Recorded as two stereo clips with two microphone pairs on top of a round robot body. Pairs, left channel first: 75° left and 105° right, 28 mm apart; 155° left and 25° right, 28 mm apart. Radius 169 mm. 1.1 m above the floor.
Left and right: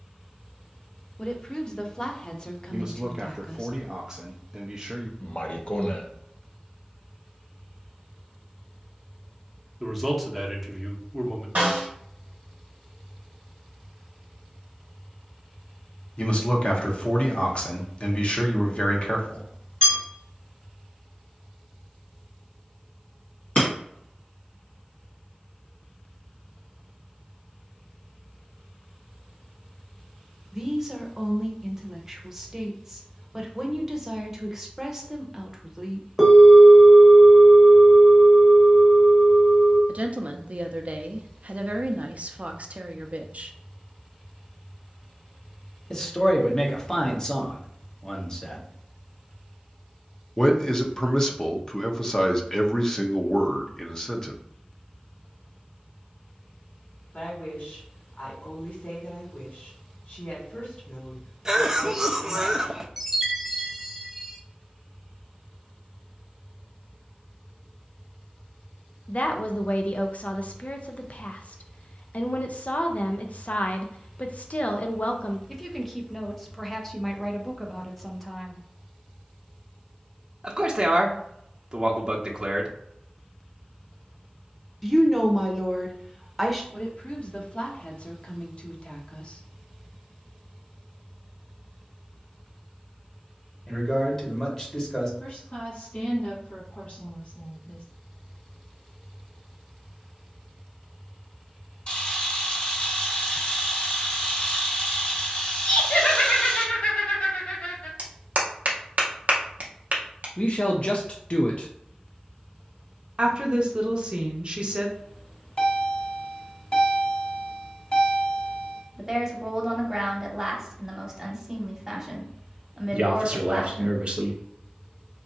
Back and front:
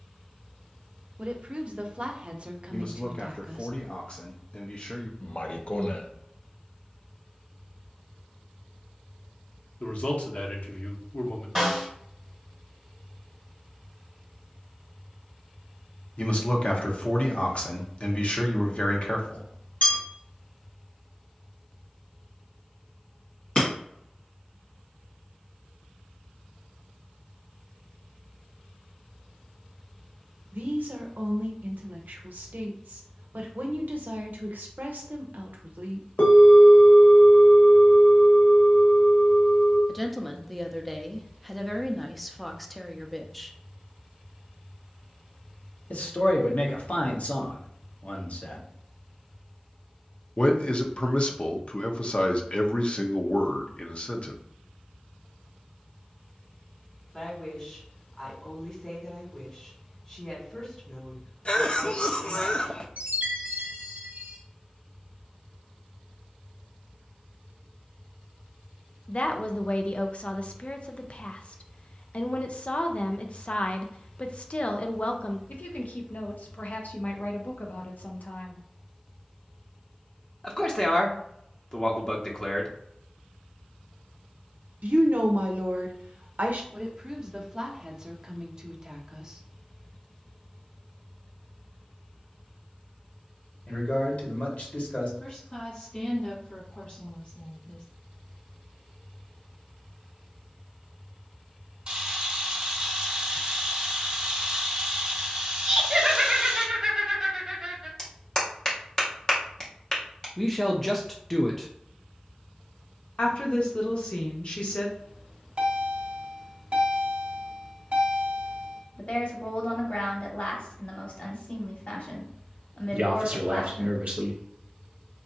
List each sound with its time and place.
1.2 s a woman speaking: 20° left, 0.7 m
2.7 s a man speaking: 170° right, 0.6 m
5.2 s a man speaking: 120° left, 0.8 m
9.8 s a man speaking: 170° left, 1.0 m
11.6 s a snare drum: 120° right, 1.1 m
16.2 s a man speaking: 120° left, 1.1 m
19.8 s a bell: 135° left, 1.1 m
23.6 s breaking glass: 105° left, 1.4 m
30.5 s a woman speaking: 25° right, 0.5 m
36.2 s a bell: 170° left, 1.3 m
39.9 s a woman speaking: 120° right, 0.6 m
45.9 s a man speaking: 145° left, 1.0 m
50.4 s a man speaking: 140° left, 0.8 m
57.1 s a woman speaking: 85° left, 1.8 m
61.5 s a cough: 170° right, 0.5 m
63.0 s a chime: 15° right, 0.8 m
69.1 s a woman speaking: 115° left, 0.5 m
75.5 s a woman speaking: 160° left, 0.8 m
80.4 s a man speaking: 155° right, 0.9 m
84.8 s a woman speaking: 10° right, 0.6 m
86.7 s a woman speaking: 40° left, 1.0 m
93.7 s a man speaking: 145° left, 1.6 m
95.2 s a woman speaking: 115° left, 1.3 m
101.9 s a camera shutter: 30° left, 1.1 m
105.7 s laughter: 45° left, 1.0 m
108.0 s a clap: 135° right, 0.5 m
110.4 s a man speaking: 85° left, 0.6 m
113.2 s a woman speaking: 155° right, 0.7 m
115.0 s a bell: 25° left, 1.2 m
119.0 s a woman speaking: 175° right, 1.3 m
122.9 s a man speaking: 55° right, 0.7 m